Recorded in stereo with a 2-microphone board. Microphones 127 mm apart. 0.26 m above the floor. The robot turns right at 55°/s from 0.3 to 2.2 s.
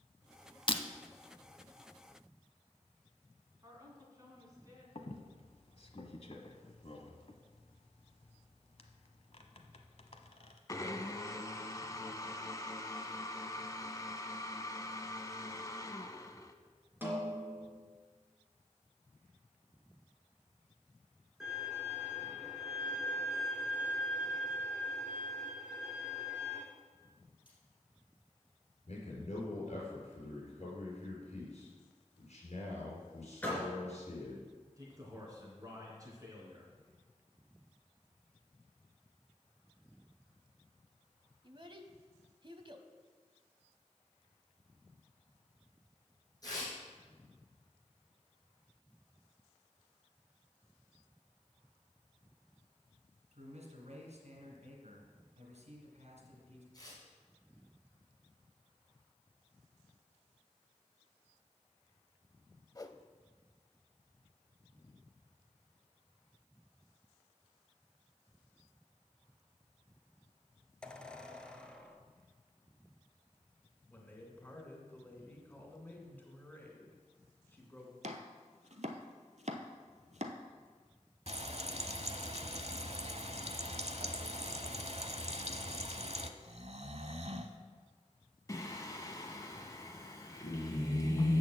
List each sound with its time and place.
0.7 s breaking glass: 40° left (ahead or behind), 0.6 m; by 0.8 s 45° left (ahead or behind), 0.6 m
3.6 s a woman speaking: 30° right (ahead or behind), 3 m
5.0 s a squeak: 55° left (ahead or behind), 1.0 m
10.7 s a blender: 30° left (ahead or behind), 0.7 m
17.0 s a snare drum: 15° right (ahead or behind), 2 m
21.4 s a violin: centre (ahead or behind), 5 m
27.4 s cutlery clinking: 40° left (ahead or behind), 3.5 m
28.9 s a man speaking: 55° left (ahead or behind), 5 m
33.4 s a door slam: 15° left (ahead or behind), 3 m
34.8 s a man speaking: 25° right (ahead or behind), 3.5 m
41.4 s a child speaking: 40° right (ahead or behind), 0.9 m
46.4 s tearing paper: 30° left (ahead or behind), 4 m
53.3 s a man speaking: 65° right (ahead or behind), 2.5 m
56.7 s tearing paper: 30° left (ahead or behind), 3 m
62.8 s a whoosh: 30° left (ahead or behind), 0.5 m
68.3 s a squeak: 5° left (ahead or behind), 0.8 m
73.9 s a man speaking: 15° left (ahead or behind), 2 m
78.0 s chopping: 65° right (ahead or behind), 0.9 m
81.3 s frying: 55° right (ahead or behind), 0.6 m
86.4 s snoring: 60° right (ahead or behind), 0.7 m
88.5 s singing: 25° left (ahead or behind), 1.3 m